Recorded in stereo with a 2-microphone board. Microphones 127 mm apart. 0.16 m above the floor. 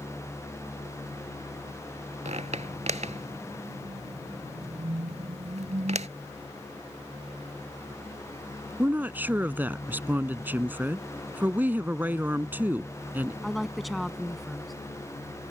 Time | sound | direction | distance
2.2 | a squeak | 75° right (ahead or behind) | ?
8.8 | a woman speaking | 15° right (ahead or behind) | ?
13.4 | a woman speaking | centre (ahead or behind) | ?